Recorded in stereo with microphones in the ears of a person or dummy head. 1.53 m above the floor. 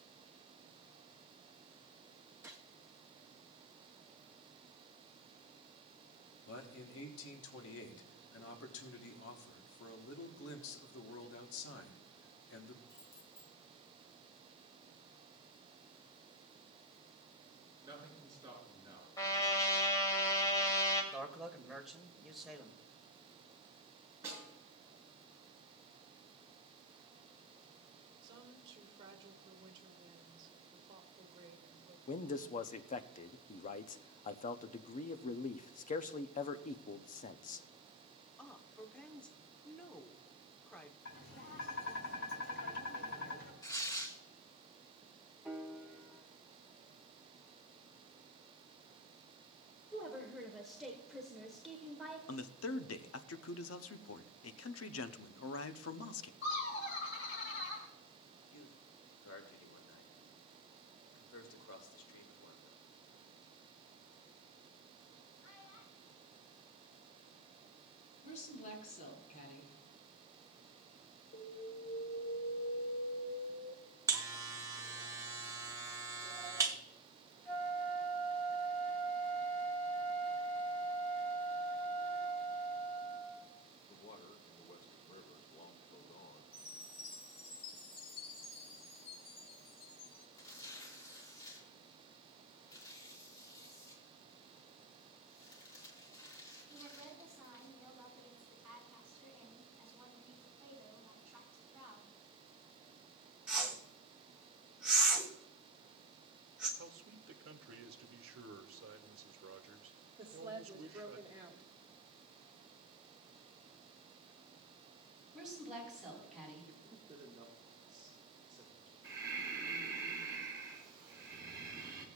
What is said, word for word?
But in eighteen twenty-eight, an opportunity offered for a little glimpse of the world outside, and the nothing can stop them now. Darkluck and Merchant, New Salem. Some too fragile for winter winds, the thoughtful grave. When this was effected, he writes, I felt a degree of relief scarcely ever equaled since. Ah, for Pansy, no, cried Whoever heard of a state prisoner escaping by... On the third day after Kutuzov's report, a country gentleman arrived from Moscow. You guard duty one night. Conversed across the street with one of them. Where's some black silk, Caddy? Country is to be sure, sighed Missus Rogers. The sled was broken I... out. Where's some black silk, Caddy? Good enough.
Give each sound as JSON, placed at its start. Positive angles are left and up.
{"t": 2.4, "sound": "a gunshot", "side_deg": -10, "distance_m": 0.8}
{"t": 6.5, "sound": "a man speaking", "side_deg": 80, "distance_m": 1.2}
{"t": 12.9, "sound": "keys jangling", "side_deg": 20, "distance_m": 3.0}
{"t": 17.8, "sound": "a man speaking", "side_deg": -20, "distance_m": 6.0}
{"t": 19.2, "sound": "a trumpet", "side_deg": 20, "distance_m": 2.0}
{"t": 21.1, "sound": "a man speaking", "side_deg": 0, "distance_m": 1.5}
{"t": 24.2, "sound": "a snare drum", "side_deg": -20, "distance_m": 4.5}
{"t": 28.2, "sound": "a woman speaking", "side_deg": -30, "distance_m": 1.9}
{"t": 32.1, "sound": "a man speaking", "side_deg": 40, "distance_m": 0.6}
{"t": 38.4, "sound": "a woman speaking", "side_deg": 5, "distance_m": 1.1}
{"t": 41.0, "sound": "tapping", "side_deg": 75, "distance_m": 3.0}
{"t": 43.6, "sound": "tearing paper", "side_deg": 20, "distance_m": 1.3}
{"t": 45.5, "sound": "a piano", "side_deg": -5, "distance_m": 0.8}
{"t": 49.9, "sound": "a woman speaking", "side_deg": 0, "distance_m": 1.3}
{"t": 52.3, "sound": "a man speaking", "side_deg": 80, "distance_m": 0.8}
{"t": 56.4, "sound": "laughter", "side_deg": 75, "distance_m": 1.9}
{"t": 58.5, "sound": "a man speaking", "side_deg": 90, "distance_m": 1.9}
{"t": 65.4, "sound": "a child speaking", "side_deg": 85, "distance_m": 4.0}
{"t": 68.2, "sound": "a woman speaking", "side_deg": 40, "distance_m": 4.5}
{"t": 71.3, "sound": "an alarm", "side_deg": 80, "distance_m": 4.0}
{"t": 74.1, "sound": "a buzzer", "side_deg": -15, "distance_m": 0.8}
{"t": 77.5, "sound": "a flute", "side_deg": 5, "distance_m": 5.0}
{"t": 83.9, "sound": "a man speaking", "side_deg": 40, "distance_m": 1.3}
{"t": 86.5, "sound": "a chime", "side_deg": 60, "distance_m": 5.0}
{"t": 90.3, "sound": "tearing paper", "side_deg": 20, "distance_m": 2.5}
{"t": 96.7, "sound": "a woman speaking", "side_deg": -10, "distance_m": 6.0}
{"t": 103.5, "sound": "a whoosh", "side_deg": -5, "distance_m": 1.1}
{"t": 106.8, "sound": "a man speaking", "side_deg": -70, "distance_m": 1.0}
{"t": 110.2, "sound": "a woman speaking", "side_deg": -20, "distance_m": 1.4}
{"t": 115.3, "sound": "a woman speaking", "side_deg": 0, "distance_m": 6.5}
{"t": 116.7, "sound": "a man speaking", "side_deg": -25, "distance_m": 2.0}
{"t": 119.0, "sound": "breathing", "side_deg": -20, "distance_m": 2.5}